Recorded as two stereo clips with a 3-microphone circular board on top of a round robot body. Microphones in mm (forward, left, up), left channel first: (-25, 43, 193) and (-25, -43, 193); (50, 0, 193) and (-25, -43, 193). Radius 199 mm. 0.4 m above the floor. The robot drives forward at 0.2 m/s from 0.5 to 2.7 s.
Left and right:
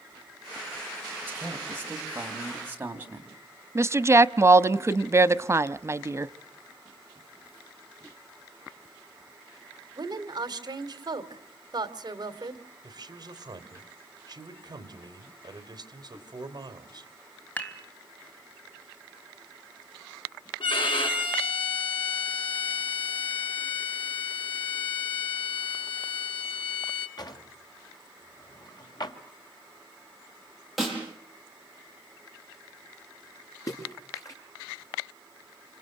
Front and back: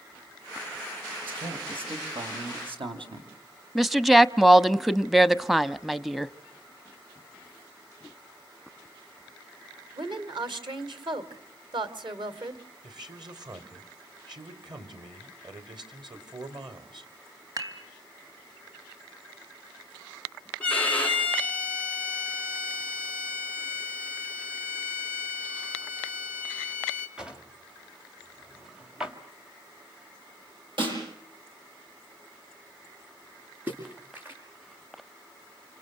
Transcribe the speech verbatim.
Mister Jack Malden couldn't bear the climate, my dear. Women are strange folk, thought Sir Wilfrid. If she was affronted, she would come to me at a distance of four miles.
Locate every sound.
1.2 s a man speaking: 155° right, 3.5 m; by 3.3 s 160° right, 4 m
3.8 s a woman speaking: 65° right, 1.0 m
9.9 s a woman speaking: 130° right, 2.5 m
12.8 s a man speaking: 125° right, 3 m
17.6 s dishes clattering: 160° left, 3 m
20.6 s a violin: 105° left, 3.5 m
27.2 s a drawer: 130° left, 2 m
30.8 s a snare drum: straight behind, 9 m
33.7 s a splash: 140° left, 5.5 m